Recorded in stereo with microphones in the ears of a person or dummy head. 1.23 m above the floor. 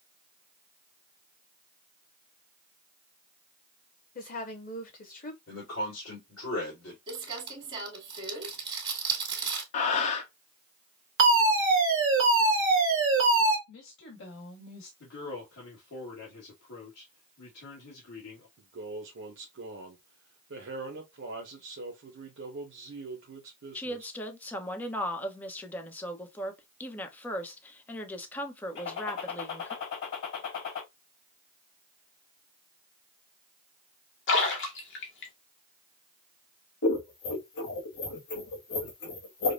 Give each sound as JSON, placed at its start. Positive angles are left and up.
{"t": 4.2, "sound": "a woman speaking", "side_deg": 40, "distance_m": 1.0}
{"t": 5.5, "sound": "a man speaking", "side_deg": 75, "distance_m": 2.0}
{"t": 7.1, "sound": "crumpling", "side_deg": -25, "distance_m": 2.0}
{"t": 9.7, "sound": "breathing", "side_deg": 45, "distance_m": 0.9}
{"t": 11.2, "sound": "a fire alarm", "side_deg": -55, "distance_m": 1.6}
{"t": 13.7, "sound": "a woman speaking", "side_deg": 70, "distance_m": 1.5}
{"t": 15.0, "sound": "a man speaking", "side_deg": 80, "distance_m": 1.5}
{"t": 18.6, "sound": "a man speaking", "side_deg": -55, "distance_m": 0.8}
{"t": 23.8, "sound": "a woman speaking", "side_deg": 15, "distance_m": 0.8}
{"t": 28.8, "sound": "a gunshot", "side_deg": 60, "distance_m": 3.0}
{"t": 34.3, "sound": "a splash", "side_deg": 55, "distance_m": 1.0}
{"t": 36.8, "sound": "scissors", "side_deg": 60, "distance_m": 2.0}